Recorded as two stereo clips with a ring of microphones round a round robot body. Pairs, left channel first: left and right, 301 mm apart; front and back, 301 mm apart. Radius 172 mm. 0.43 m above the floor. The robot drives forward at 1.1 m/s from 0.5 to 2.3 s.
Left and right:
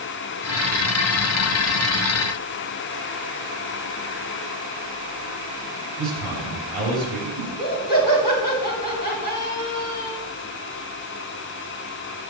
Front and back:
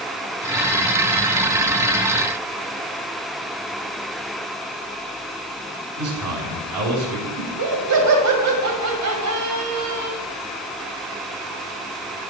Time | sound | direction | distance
6.0 | a man speaking | straight behind | 4.5 m
7.4 | laughter | 150° left | 2.5 m